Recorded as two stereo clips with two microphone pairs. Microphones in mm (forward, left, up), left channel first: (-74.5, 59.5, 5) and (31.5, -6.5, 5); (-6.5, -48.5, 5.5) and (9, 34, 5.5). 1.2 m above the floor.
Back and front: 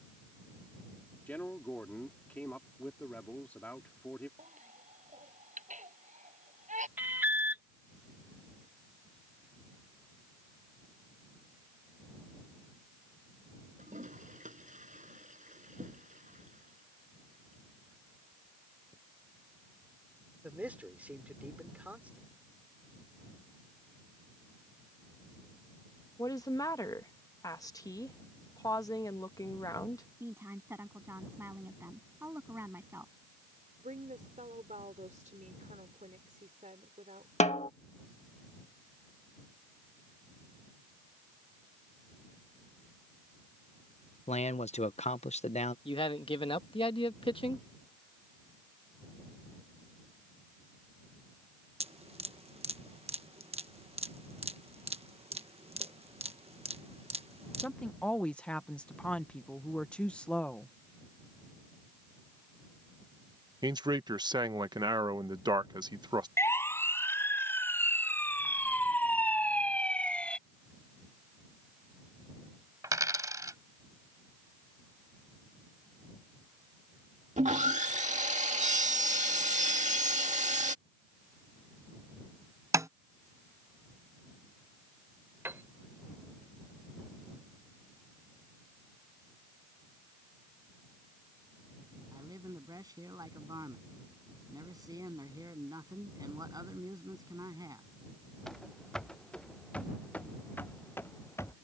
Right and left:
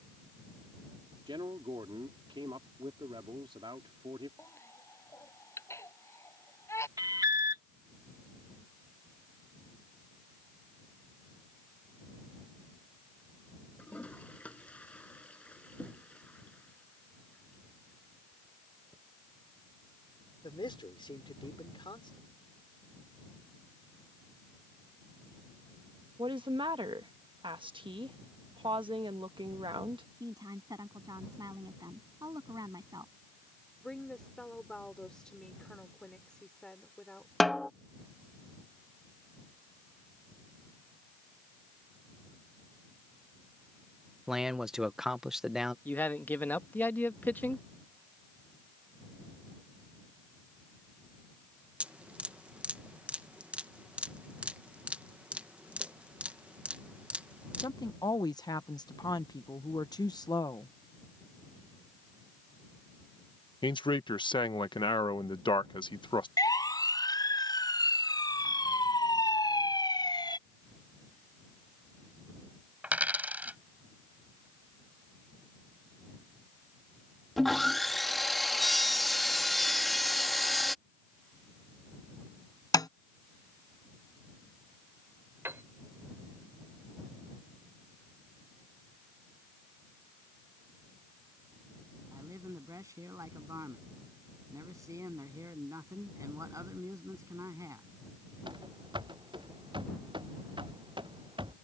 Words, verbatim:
General Gordon came up with the rebels about forty... The mystery seemed to deepen constantly. "What is the matter?" asked he, pausing and looking round. "Meantime," said Uncle John, smiling at them, "I'll look around myself." "Bring this fellow Baldos to me, Colonel Quinnox," he said, without... Plan was to accomplish the down... You haven't given up the idea of pitching? Something always happens to pond people who are too slow. Haines' rapier sang like an arrow in the dark as he thrust. In the brush here like a varmint. Never seeing or hearing nothing, and what other amusements can I have?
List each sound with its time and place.
1.3 s a man speaking: 70° left
4.4 s a baby crying: 45° right
7.0 s an alarm: 40° left
13.8 s a toilet flushing: 25° right
20.4 s a man speaking: 110° right
26.2 s a woman speaking: 90° left
30.2 s a woman speaking: 40° left
33.8 s a woman speaking: 20° right
37.4 s a snare drum: 170° left
44.3 s a man speaking: 165° left
45.9 s a man speaking: 170° right
51.8 s dripping: 5° left
57.6 s a woman speaking: 135° right
63.6 s a man speaking: 90° right
66.4 s a siren: 140° right; by 70.4 s 130° right
72.8 s a dropped coin: 20° left
77.4 s sawing: 10° right
82.7 s tapping: 95° right
85.5 s a piano: 35° left
92.1 s a man speaking: 30° left
98.5 s running footsteps: 60° left; by 101.5 s 80° left